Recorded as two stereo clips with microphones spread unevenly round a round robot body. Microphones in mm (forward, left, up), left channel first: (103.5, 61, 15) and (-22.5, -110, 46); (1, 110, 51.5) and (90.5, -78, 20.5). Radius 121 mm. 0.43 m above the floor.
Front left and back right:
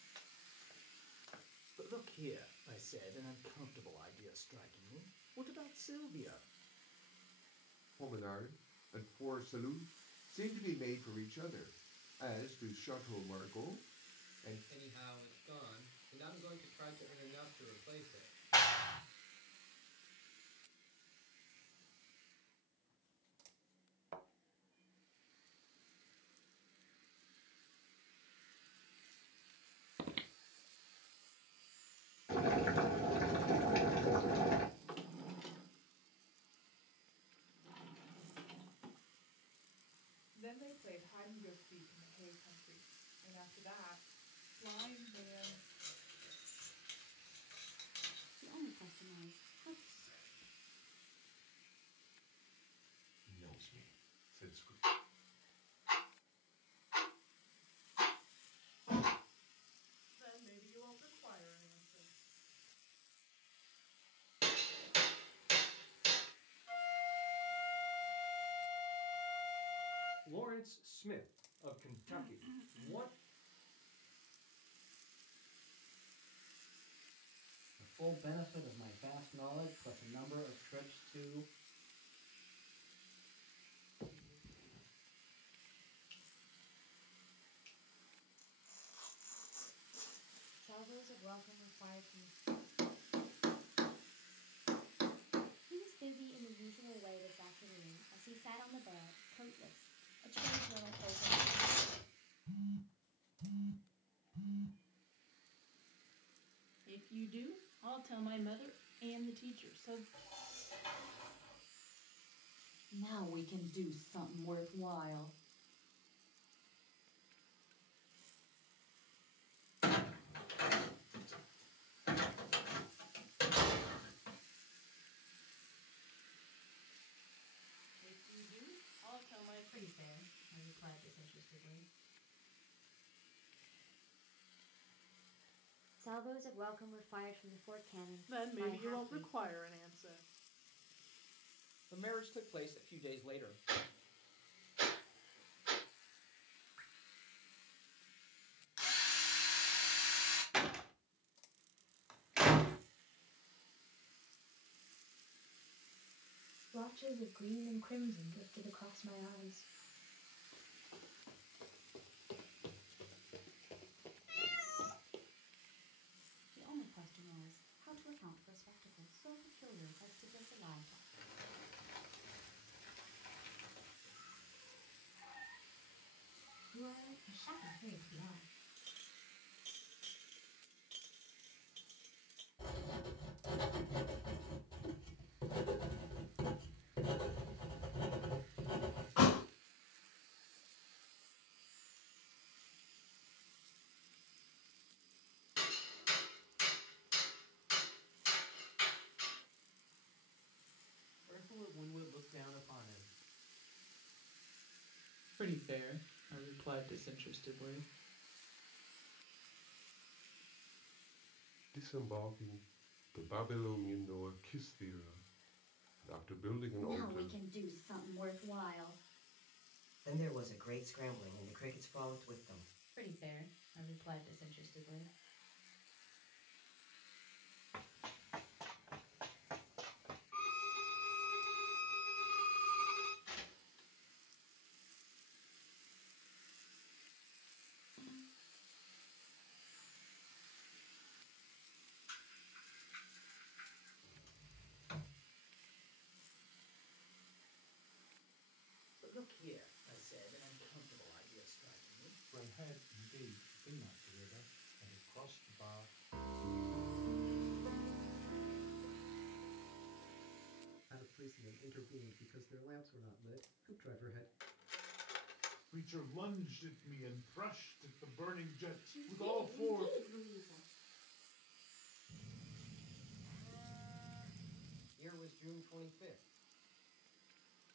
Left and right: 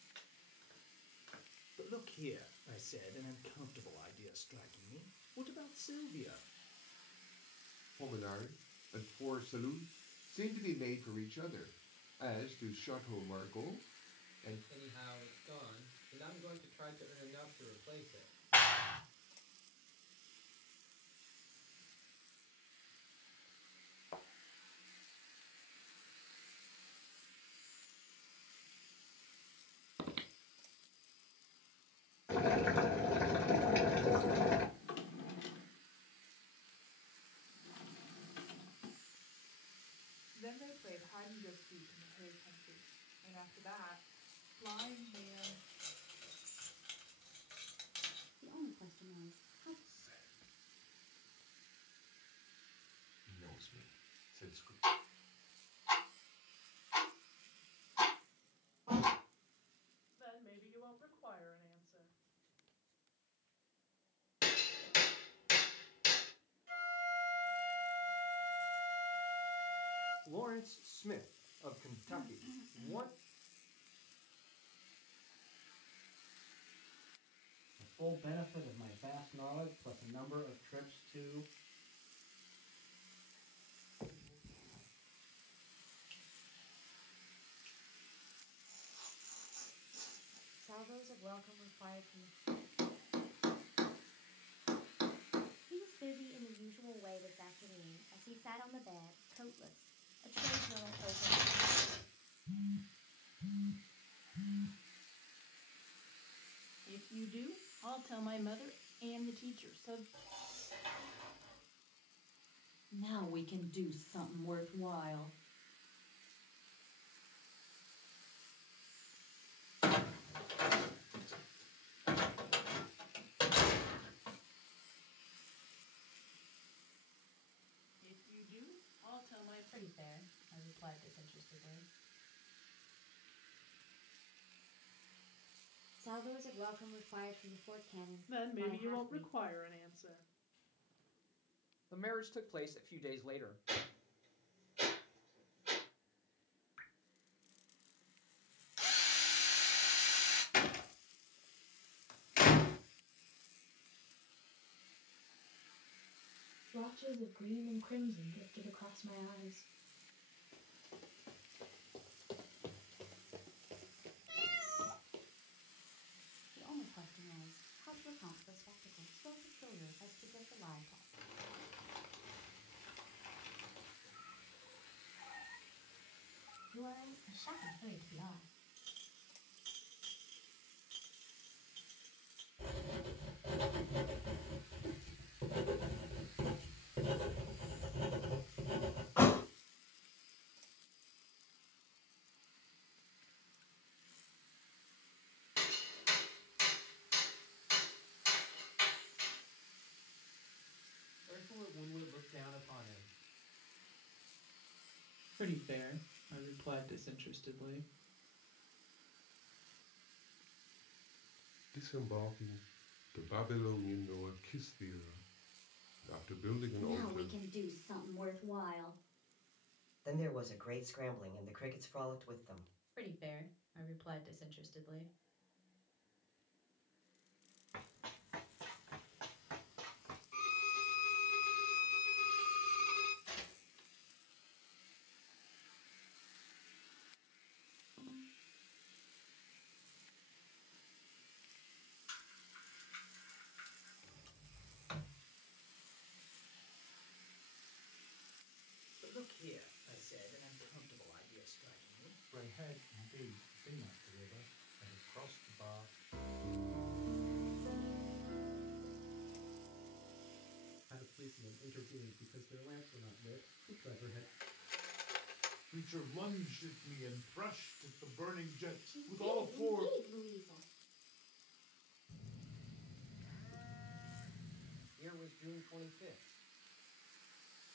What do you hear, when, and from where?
0.1 s chopping: 50° right, 1.5 m
1.8 s a man speaking: 150° left, 0.8 m
8.0 s a man speaking: 60° left, 0.8 m
14.7 s a man speaking: 100° right, 1.5 m
18.5 s a clap: 25° left, 1.2 m
24.1 s a thud: 175° left, 0.6 m
30.0 s breathing: 75° right, 0.7 m
32.3 s boiling: 30° left, 2.5 m
34.8 s a drawer: 140° left, 0.6 m
40.4 s a woman speaking: 35° left, 1.7 m
44.6 s keys jangling: 20° left, 2 m
48.4 s a woman speaking: 80° right, 1.0 m
49.8 s whispering: 10° left, 1.7 m
53.3 s a man speaking: 45° left, 1.8 m
54.8 s ticking: 40° left, 3 m
58.9 s a thud: straight ahead, 1.7 m
60.2 s a woman speaking: 40° left, 3 m
64.4 s hammering: 170° left, 0.6 m
66.7 s a flute: 30° right, 2.5 m
70.3 s a man speaking: 35° left, 1.0 m
72.1 s throat clearing: 145° right, 0.8 m
77.8 s a man speaking: 85° right, 1.4 m
84.0 s a finger snap: 20° left, 2.5 m
88.4 s tearing paper: 30° right, 1.0 m
90.6 s a woman speaking: 5° left, 1.5 m
92.5 s a thud: 85° right, 0.8 m
95.7 s a woman speaking: 95° right, 0.8 m
100.4 s crumpling: 10° right, 1.4 m
102.5 s a phone buzzing: 115° right, 1.2 m
106.9 s a woman speaking: 120° right, 1.0 m
110.1 s dishes clattering: 5° right, 2 m
112.9 s a woman speaking: 70° left, 1.4 m
119.8 s a clunk: 45° left, 1.9 m
123.5 s a gunshot: 160° left, 0.7 m
128.0 s a woman speaking: 125° left, 1.4 m
129.7 s a woman speaking: 40° left, 3 m
136.0 s a woman speaking: 40° right, 0.9 m
138.3 s a woman speaking: 130° left, 0.9 m
141.9 s a man speaking: 45° left, 0.8 m
143.7 s a whoosh: 110° right, 1.1 m
146.8 s dripping: 135° left, 1.3 m
148.8 s a drill: 55° left, 1.4 m
150.5 s a door slam: 135° left, 0.5 m
156.7 s a woman speaking: 35° right, 2 m
160.5 s running footsteps: 65° left, 1.8 m; by 165.3 s 70° right, 1.0 m
164.3 s a cat meowing: 10° left, 1.1 m
166.6 s a woman speaking: 160° right, 1.0 m
171.1 s crumpling: 60° left, 1.2 m
174.0 s a squeak: 70° left, 1.1 m
176.7 s a woman speaking: 40° left, 3 m
178.8 s a clink: 65° right, 1.1 m
182.6 s writing: 10° right, 2.5 m
189.2 s a thud: 35° left, 0.5 m
195.6 s hammering: 35° left, 2.5 m
201.3 s a man speaking: 20° left, 2.5 m
205.4 s a woman speaking: 70° right, 1.4 m
211.7 s a man speaking: 130° left, 0.9 m
216.8 s a woman speaking: 60° left, 2 m
220.1 s a man speaking: 30° left, 2.5 m
223.0 s a woman speaking: 20° left, 2.5 m
227.7 s running footsteps: 35° right, 2 m; by 230.2 s 65° right, 1.2 m
230.3 s a violin: 110° left, 0.8 m
233.2 s tearing paper: 50° left, 2.5 m
238.0 s a ringtone: straight ahead, 1.1 m
242.1 s a rattle: 95° left, 1.6 m
244.0 s a sliding door: 25° left, 2.5 m
249.0 s a man speaking: 90° left, 1.8 m
252.3 s a man speaking: 5° left, 1.9 m
256.1 s a piano: 105° right, 0.7 m
260.9 s a man speaking: 130° right, 1.8 m
264.4 s cutlery clinking: 65° left, 0.5 m
265.7 s a man speaking: 5° left, 1.4 m
268.9 s a woman speaking: 45° left, 2.5 m
272.1 s a phone buzzing: 155° left, 0.6 m
275.0 s a man speaking: 5° right, 1.9 m